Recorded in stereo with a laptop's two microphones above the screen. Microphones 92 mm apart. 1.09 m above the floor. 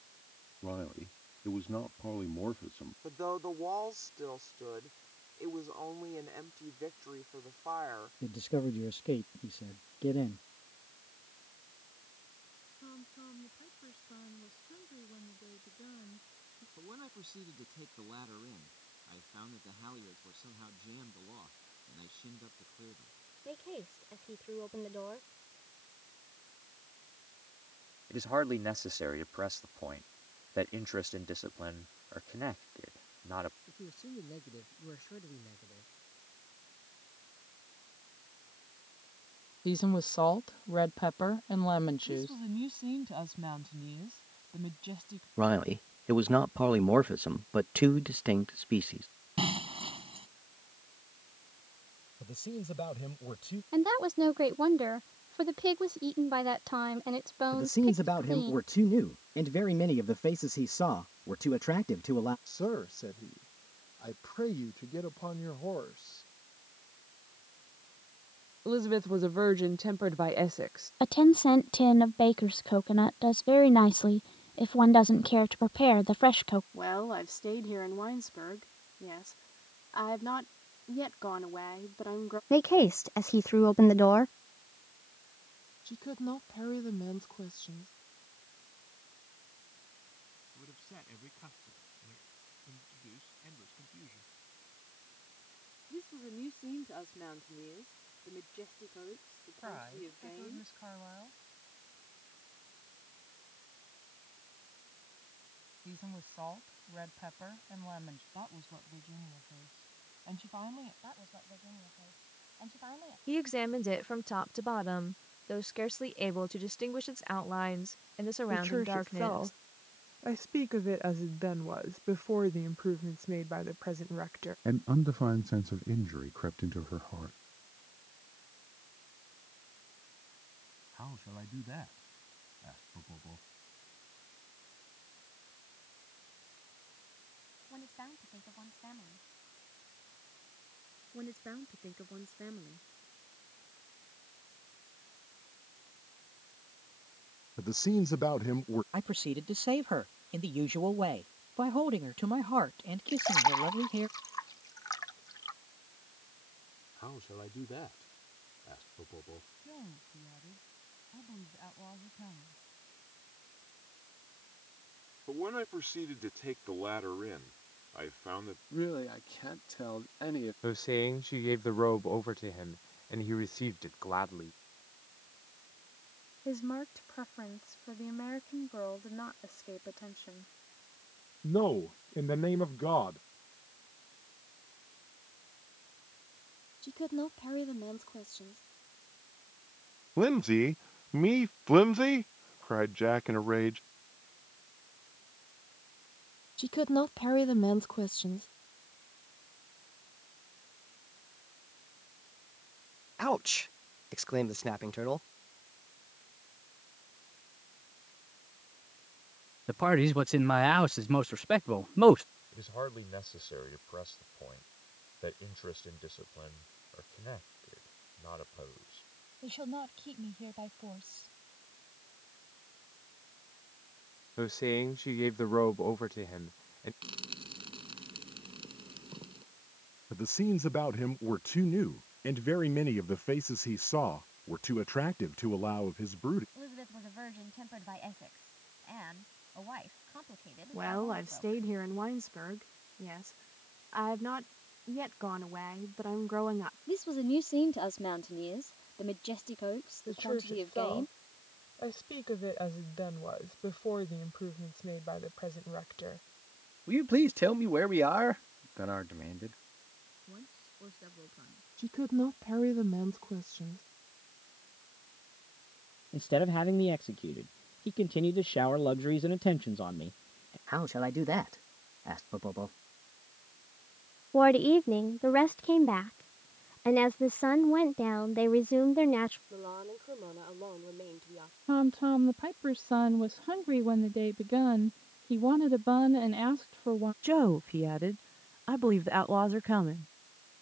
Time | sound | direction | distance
0.6 | a man speaking | 20° left (ahead or behind) | ?
3.0 | a woman speaking | 40° right (ahead or behind) | ?
8.2 | a man speaking | 75° left (ahead or behind) | ?
12.8 | a woman speaking | 60° left (ahead or behind) | ?
16.8 | a man speaking | 55° right (ahead or behind) | ?
23.4 | a woman speaking | centre (ahead or behind) | ?
28.1 | a man speaking | 40° right (ahead or behind) | ?
33.7 | a man speaking | 40° left (ahead or behind) | ?
39.6 | a woman speaking | 55° left (ahead or behind) | ?
42.1 | a woman speaking | 65° right (ahead or behind) | ?
45.4 | a man speaking | 15° right (ahead or behind) | ?
49.4 | breaking glass | 85° right | ?
52.2 | a man speaking | 85° left | ?
53.7 | a woman speaking | 50° right (ahead or behind) | ?
57.5 | a man speaking | 40° left (ahead or behind) | ?
62.5 | a man speaking | 45° left (ahead or behind) | ?
68.7 | a woman speaking | 45° right (ahead or behind) | ?
71.0 | a woman speaking | 65° left (ahead or behind) | ?
76.7 | a woman speaking | 50° left (ahead or behind) | ?
82.5 | a woman speaking | 30° left (ahead or behind) | ?
85.8 | a woman speaking | 55° left (ahead or behind) | ?
90.5 | a man speaking | 10° left (ahead or behind) | ?
95.9 | a woman speaking | 20° left (ahead or behind) | ?
99.6 | a woman speaking | 10° right (ahead or behind) | ?
105.8 | a woman speaking | 20° right (ahead or behind) | ?
108.3 | a woman speaking | 85° right | ?
111.0 | a woman speaking | 55° right (ahead or behind) | ?
113.3 | a woman speaking | 10° left (ahead or behind) | ?
118.5 | a woman speaking | 30° right (ahead or behind) | ?
124.7 | a man speaking | 40° right (ahead or behind) | ?
130.9 | a man speaking | 30° right (ahead or behind) | ?
137.7 | a woman speaking | 25° left (ahead or behind) | ?
141.1 | a woman speaking | 30° right (ahead or behind) | ?
147.6 | a man speaking | 40° left (ahead or behind) | ?
148.9 | a man speaking | 75° right (ahead or behind) | ?
153.1 | a splash | 40° left (ahead or behind) | ?
157.0 | a man speaking | 80° left | ?
159.6 | a woman speaking | 30° left (ahead or behind) | ?
165.3 | a man speaking | 25° right (ahead or behind) | ?
168.7 | a man speaking | 60° left (ahead or behind) | ?
170.6 | a man speaking | 45° left (ahead or behind) | ?
176.4 | a woman speaking | 35° left (ahead or behind) | ?
181.4 | a man speaking | 50° left (ahead or behind) | ?
186.8 | a woman speaking | 80° left | ?
190.2 | a man speaking | 5° right (ahead or behind) | ?
196.6 | a woman speaking | 65° left (ahead or behind) | ?
203.2 | a man speaking | 5° left (ahead or behind) | ?
209.7 | a man speaking | 5° right (ahead or behind) | ?
212.5 | a man speaking | 60° left (ahead or behind) | ?
219.4 | a woman speaking | 80° right | ?
224.4 | a man speaking | 40° left (ahead or behind) | ?
227.0 | frying | 70° right (ahead or behind) | ?
230.1 | a man speaking | 25° left (ahead or behind) | ?
236.6 | a woman speaking | 20° right (ahead or behind) | ?
240.7 | a woman speaking | 25° right (ahead or behind) | ?
246.9 | a woman speaking | 80° left | ?
250.1 | a woman speaking | 60° left (ahead or behind) | ?
256.9 | a man speaking | 25° right (ahead or behind) | ?
260.3 | a woman speaking | 55° right (ahead or behind) | ?
261.8 | a woman speaking | 40° right (ahead or behind) | ?
266.1 | a man speaking | 60° left (ahead or behind) | ?
270.7 | a man speaking | 35° right (ahead or behind) | ?
274.3 | a woman speaking | 15° left (ahead or behind) | ?
279.5 | a woman speaking | 75° right (ahead or behind) | ?
281.7 | a woman speaking | 60° right (ahead or behind) | ?
287.2 | a woman speaking | 25° right (ahead or behind) | ?